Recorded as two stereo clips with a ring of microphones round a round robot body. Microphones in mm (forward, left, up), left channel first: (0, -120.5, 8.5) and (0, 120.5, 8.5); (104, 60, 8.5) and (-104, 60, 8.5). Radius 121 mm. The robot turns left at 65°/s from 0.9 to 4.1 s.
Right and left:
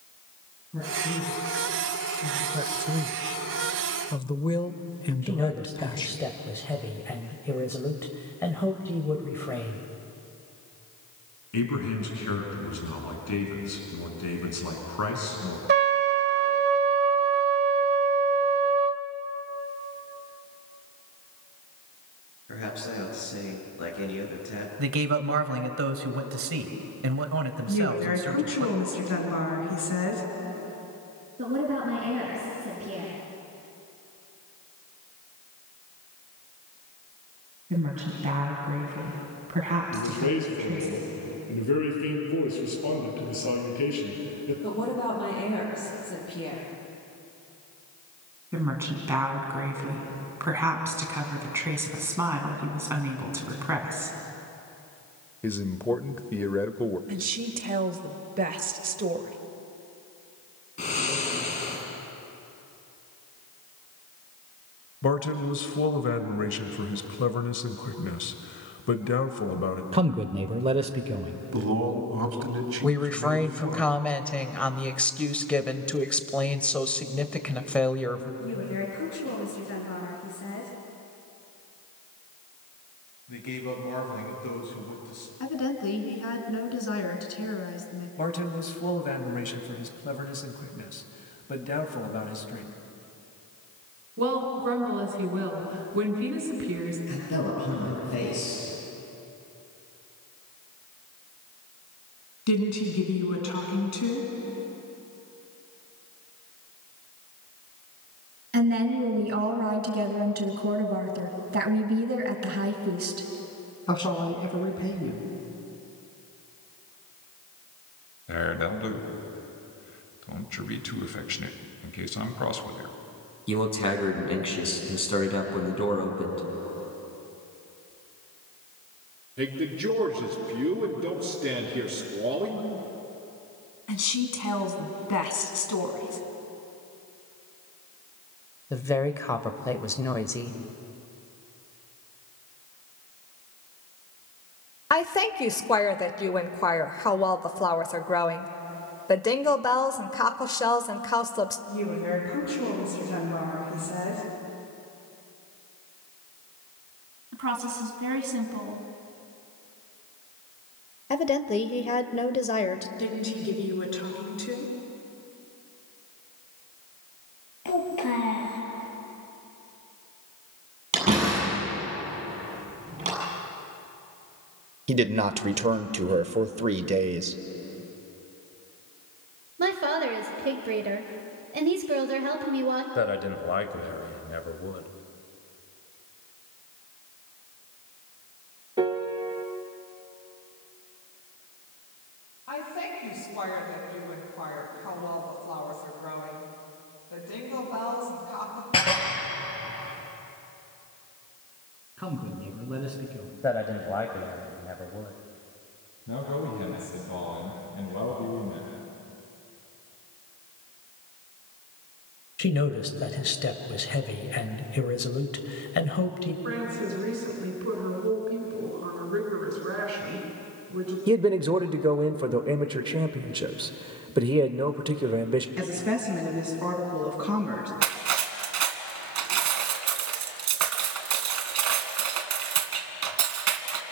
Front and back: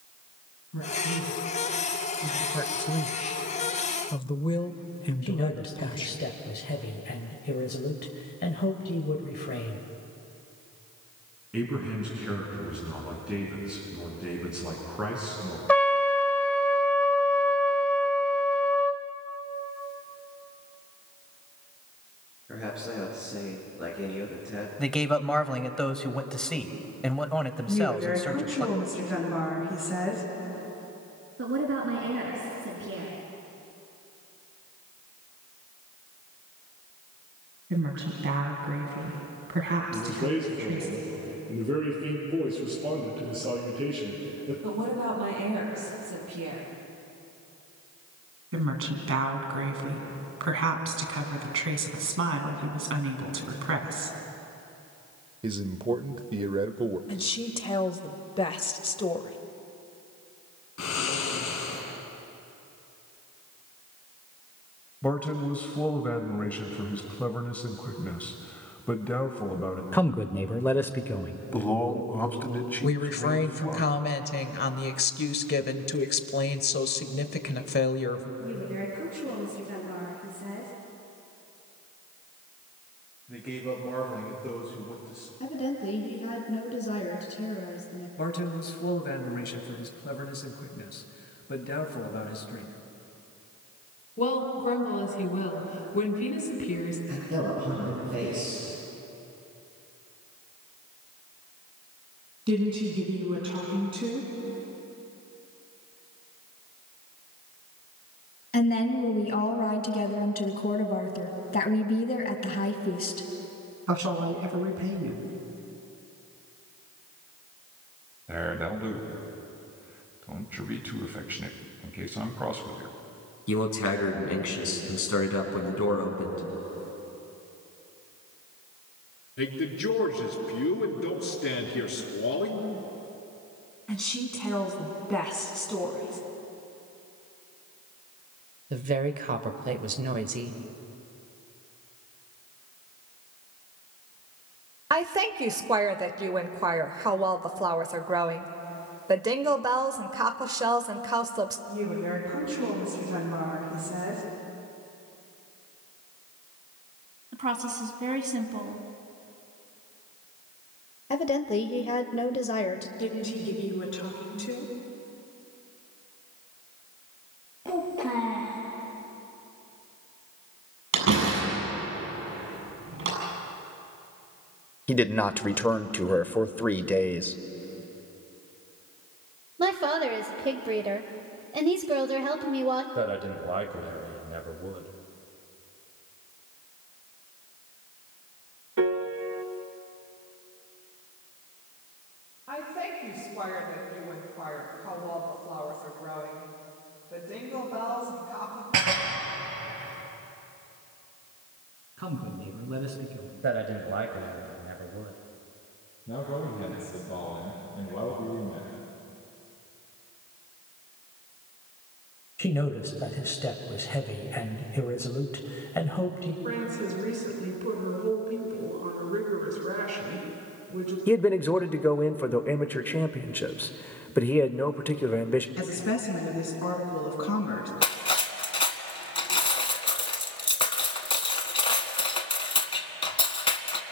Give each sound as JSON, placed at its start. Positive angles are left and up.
{"t": 0.7, "sound": "a man speaking", "azimuth_deg": 0, "distance_m": 6.5}
{"t": 2.5, "sound": "a man speaking", "azimuth_deg": 60, "distance_m": 0.9}
{"t": 5.2, "sound": "a man speaking", "azimuth_deg": -15, "distance_m": 1.7}
{"t": 11.5, "sound": "a man speaking", "azimuth_deg": -95, "distance_m": 5.0}
{"t": 15.7, "sound": "a trumpet", "azimuth_deg": 80, "distance_m": 1.5}
{"t": 22.5, "sound": "a man speaking", "azimuth_deg": -95, "distance_m": 5.5}
{"t": 24.8, "sound": "a man speaking", "azimuth_deg": 85, "distance_m": 1.7}
{"t": 27.7, "sound": "a woman speaking", "azimuth_deg": -90, "distance_m": 5.0}
{"t": 31.4, "sound": "a woman speaking", "azimuth_deg": 155, "distance_m": 5.0}
{"t": 37.7, "sound": "a woman speaking", "azimuth_deg": 150, "distance_m": 3.0}
{"t": 39.9, "sound": "a man speaking", "azimuth_deg": -110, "distance_m": 6.5}
{"t": 44.6, "sound": "a woman speaking", "azimuth_deg": -160, "distance_m": 8.5}
{"t": 48.5, "sound": "a woman speaking", "azimuth_deg": 170, "distance_m": 4.0}
{"t": 55.4, "sound": "a man speaking", "azimuth_deg": -160, "distance_m": 0.9}
{"t": 57.1, "sound": "a woman speaking", "azimuth_deg": 50, "distance_m": 1.3}
{"t": 60.8, "sound": "snoring", "azimuth_deg": -30, "distance_m": 3.0}
{"t": 65.0, "sound": "a man speaking", "azimuth_deg": -80, "distance_m": 1.2}
{"t": 69.9, "sound": "a man speaking", "azimuth_deg": 65, "distance_m": 1.0}
{"t": 71.5, "sound": "a man speaking", "azimuth_deg": 80, "distance_m": 2.5}
{"t": 72.8, "sound": "a woman speaking", "azimuth_deg": -5, "distance_m": 1.3}
{"t": 78.4, "sound": "a woman speaking", "azimuth_deg": -120, "distance_m": 5.5}
{"t": 83.3, "sound": "a man speaking", "azimuth_deg": -90, "distance_m": 5.5}
{"t": 85.4, "sound": "a woman speaking", "azimuth_deg": -65, "distance_m": 3.5}
{"t": 88.2, "sound": "a man speaking", "azimuth_deg": -35, "distance_m": 2.5}
{"t": 94.2, "sound": "a woman speaking", "azimuth_deg": 50, "distance_m": 3.0}
{"t": 97.1, "sound": "a man speaking", "azimuth_deg": -120, "distance_m": 9.0}
{"t": 102.5, "sound": "a woman speaking", "azimuth_deg": -110, "distance_m": 4.0}
{"t": 108.5, "sound": "a woman speaking", "azimuth_deg": 40, "distance_m": 2.5}
{"t": 113.9, "sound": "a man speaking", "azimuth_deg": -165, "distance_m": 3.5}
{"t": 118.3, "sound": "a man speaking", "azimuth_deg": -100, "distance_m": 2.0}
{"t": 123.5, "sound": "a man speaking", "azimuth_deg": -25, "distance_m": 4.0}
{"t": 129.4, "sound": "a man speaking", "azimuth_deg": 20, "distance_m": 4.0}
{"t": 133.9, "sound": "a woman speaking", "azimuth_deg": -90, "distance_m": 3.5}
{"t": 138.7, "sound": "a woman speaking", "azimuth_deg": -160, "distance_m": 1.2}
{"t": 144.9, "sound": "a woman speaking", "azimuth_deg": -140, "distance_m": 0.9}
{"t": 151.7, "sound": "a woman speaking", "azimuth_deg": -145, "distance_m": 10.0}
{"t": 157.3, "sound": "a woman speaking", "azimuth_deg": 125, "distance_m": 3.0}
{"t": 161.1, "sound": "a woman speaking", "azimuth_deg": -45, "distance_m": 1.0}
{"t": 163.0, "sound": "a woman speaking", "azimuth_deg": -45, "distance_m": 6.0}
{"t": 167.7, "sound": "a child speaking", "azimuth_deg": -105, "distance_m": 6.0}
{"t": 170.9, "sound": "a door slam", "azimuth_deg": 155, "distance_m": 7.5}
{"t": 174.9, "sound": "a man speaking", "azimuth_deg": 70, "distance_m": 0.9}
{"t": 179.6, "sound": "a woman speaking", "azimuth_deg": 125, "distance_m": 1.1}
{"t": 182.9, "sound": "a man speaking", "azimuth_deg": -125, "distance_m": 1.6}
{"t": 188.8, "sound": "a piano", "azimuth_deg": 165, "distance_m": 1.5}
{"t": 192.5, "sound": "a woman speaking", "azimuth_deg": -100, "distance_m": 8.5}
{"t": 198.7, "sound": "dishes clattering", "azimuth_deg": -160, "distance_m": 5.0}
{"t": 202.0, "sound": "a man speaking", "azimuth_deg": 175, "distance_m": 4.5}
{"t": 203.4, "sound": "a man speaking", "azimuth_deg": -165, "distance_m": 1.5}
{"t": 206.1, "sound": "a man speaking", "azimuth_deg": -70, "distance_m": 5.5}
{"t": 212.4, "sound": "a man speaking", "azimuth_deg": -75, "distance_m": 1.9}
{"t": 216.4, "sound": "a woman speaking", "azimuth_deg": 135, "distance_m": 4.0}
{"t": 221.1, "sound": "a man speaking", "azimuth_deg": 65, "distance_m": 0.9}
{"t": 225.6, "sound": "a woman speaking", "azimuth_deg": 10, "distance_m": 4.5}
{"t": 227.8, "sound": "cutlery clinking", "azimuth_deg": 65, "distance_m": 1.8}